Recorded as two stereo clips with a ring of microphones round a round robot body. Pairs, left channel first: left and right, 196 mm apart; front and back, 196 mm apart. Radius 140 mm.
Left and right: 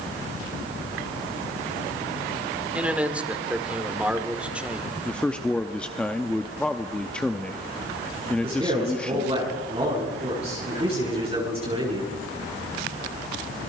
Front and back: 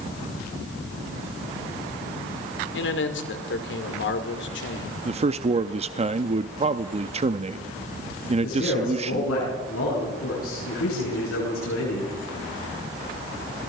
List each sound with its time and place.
2.7 s a man speaking: 10° right, 2.5 m
5.0 s a man speaking: 170° left, 0.6 m
8.4 s a man speaking: 30° right, 8.5 m